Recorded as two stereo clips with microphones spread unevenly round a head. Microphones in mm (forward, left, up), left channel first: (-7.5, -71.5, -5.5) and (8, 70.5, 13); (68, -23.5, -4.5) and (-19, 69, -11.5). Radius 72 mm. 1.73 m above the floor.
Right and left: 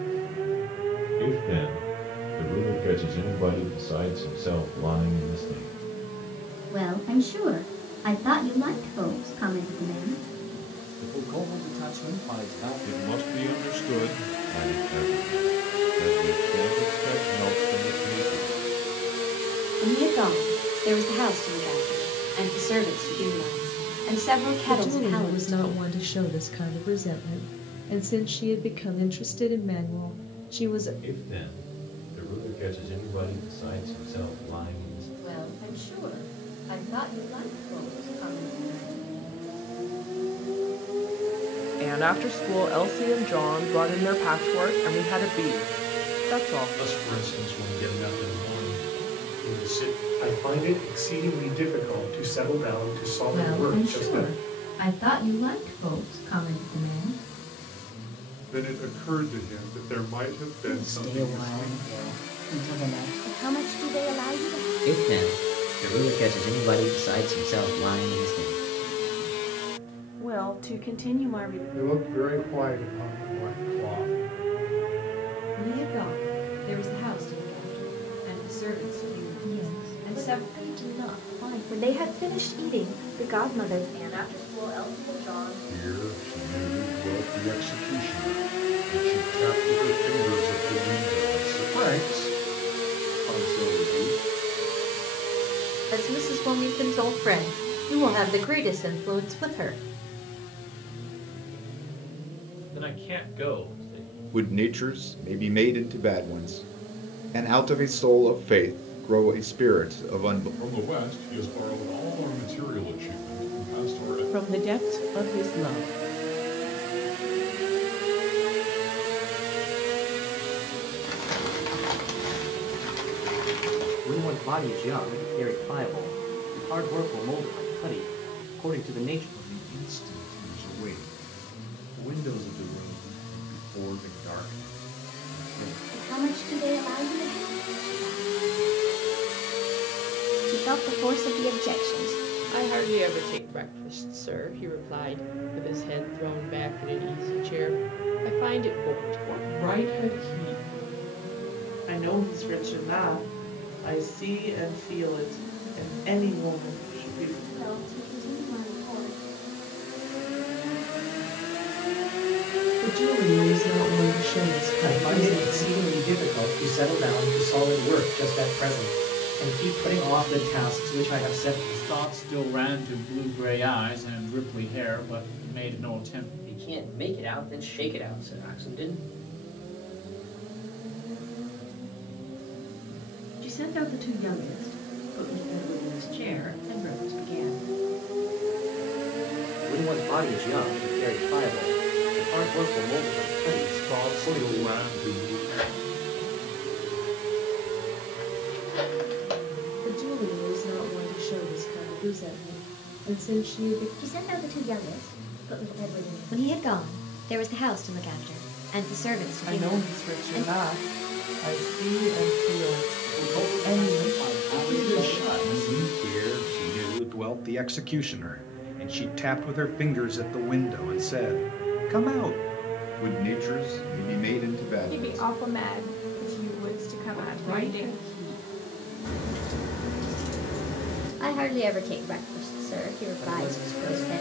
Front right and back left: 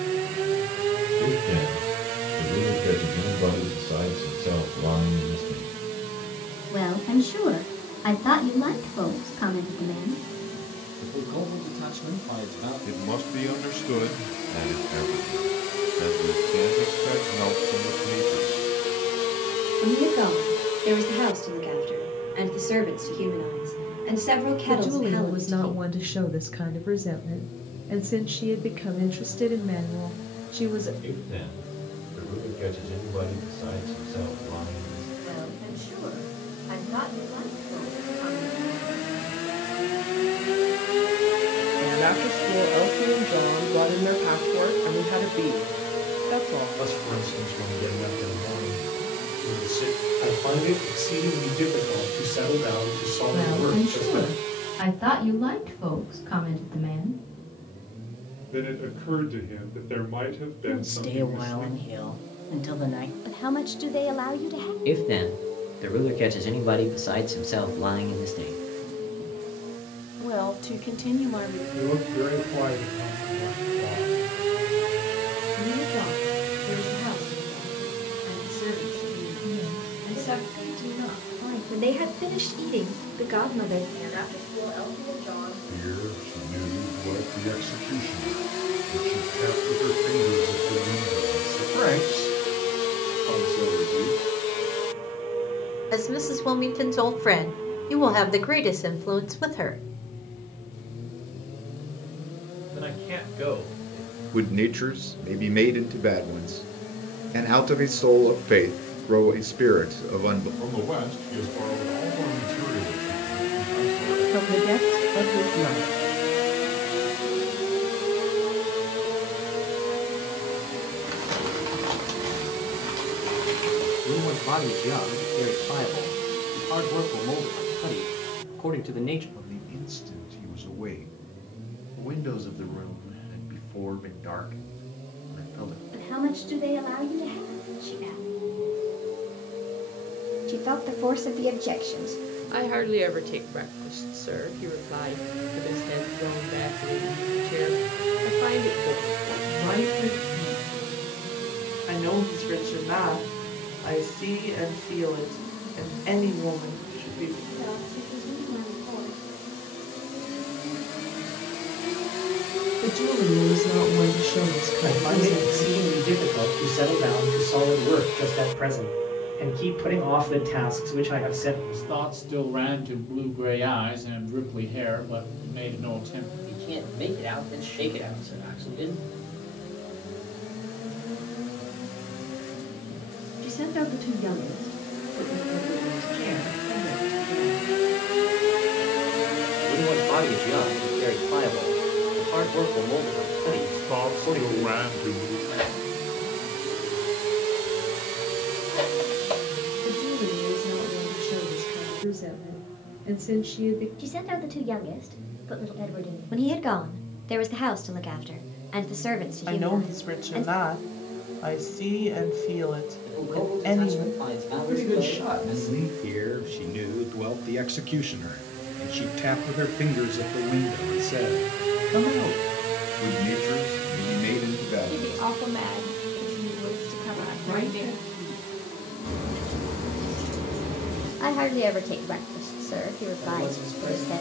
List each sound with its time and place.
1.2 s a man speaking: 140° left, 1.0 m
6.7 s a woman speaking: 10° left, 1.5 m
11.0 s a man speaking: 155° left, 1.3 m
12.8 s a man speaking: 50° right, 0.6 m
19.8 s a woman speaking: 175° left, 1.5 m
24.7 s a woman speaking: 150° right, 0.8 m
31.0 s a man speaking: 140° right, 2.5 m
35.2 s a woman speaking: 155° right, 3.5 m
41.8 s a woman speaking: 175° left, 0.5 m
46.8 s a man speaking: 115° right, 2 m
50.2 s a man speaking: 175° right, 3.5 m
53.3 s a woman speaking: 140° right, 2.5 m
58.5 s a man speaking: 175° right, 1.9 m
60.7 s a man speaking: 35° right, 1.1 m
63.2 s a woman speaking: 20° right, 0.5 m
64.8 s a man speaking: 70° right, 1.2 m
70.2 s a woman speaking: 15° right, 0.9 m
71.7 s a man speaking: 165° left, 2 m
75.6 s a woman speaking: 75° right, 1.4 m
79.4 s a woman speaking: 135° left, 1.0 m
81.7 s a woman speaking: 150° left, 1.0 m
83.9 s a woman speaking: 165° left, 3.5 m
85.7 s a man speaking: 170° left, 2.0 m
91.7 s a man speaking: 30° right, 1.2 m
95.9 s a woman speaking: 15° left, 0.9 m
102.7 s a man speaking: 150° right, 2 m
104.3 s a man speaking: 130° left, 0.6 m
110.6 s a man speaking: 140° right, 2.5 m
114.3 s a woman speaking: straight ahead, 0.6 m
121.0 s crumpling: 160° right, 1.1 m
124.0 s a man speaking: straight ahead, 0.9 m
129.3 s a man speaking: 130° right, 1.1 m
132.0 s a man speaking: 55° right, 1.8 m
135.9 s a woman speaking: 170° left, 3 m
140.5 s a woman speaking: 160° right, 0.9 m
142.5 s a woman speaking: 125° left, 0.6 m
149.3 s a woman speaking: 155° right, 2.5 m
151.9 s a woman speaking: 60° right, 2.5 m
157.5 s a woman speaking: 170° right, 3.5 m
162.8 s a woman speaking: 10° right, 1.5 m
164.8 s a man speaking: 165° right, 3.5 m
171.7 s a man speaking: 165° right, 1.7 m
176.5 s a man speaking: 175° right, 3.5 m
183.4 s a woman speaking: 70° right, 2 m
189.7 s a man speaking: 20° right, 1.5 m
193.7 s a man speaking: 60° left, 0.8 m
195.5 s tearing paper: 100° right, 1.9 m
199.8 s a woman speaking: 155° left, 3 m
204.0 s a woman speaking: 135° right, 1.3 m
206.3 s a woman speaking: 125° right, 0.9 m
209.5 s a woman speaking: 15° left, 1.2 m
213.1 s a man speaking: 170° right, 3.5 m
214.7 s a man speaking: 140° right, 2.5 m
216.0 s a man speaking: 165° left, 0.9 m
223.0 s a man speaking: 70° right, 1.6 m
224.9 s a woman speaking: 165° right, 1.2 m
227.1 s a woman speaking: 165° left, 3 m
229.0 s a crack: 160° right, 2.5 m
231.2 s a woman speaking: 5° left, 0.6 m
233.2 s a man speaking: 165° right, 2 m